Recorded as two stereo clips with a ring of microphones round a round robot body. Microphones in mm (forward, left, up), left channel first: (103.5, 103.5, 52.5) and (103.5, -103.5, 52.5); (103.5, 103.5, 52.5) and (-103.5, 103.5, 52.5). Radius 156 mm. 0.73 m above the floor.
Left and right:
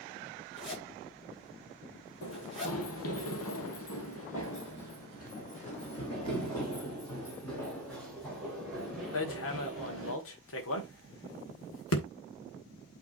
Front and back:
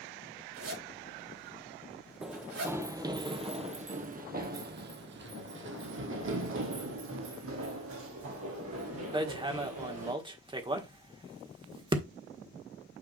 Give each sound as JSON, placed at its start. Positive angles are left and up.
{"t": 0.6, "sound": "a zipper", "azimuth_deg": 180, "distance_m": 6.0}
{"t": 2.2, "sound": "running footsteps", "azimuth_deg": 90, "distance_m": 1.6}
{"t": 9.1, "sound": "hammering", "azimuth_deg": 110, "distance_m": 1.6}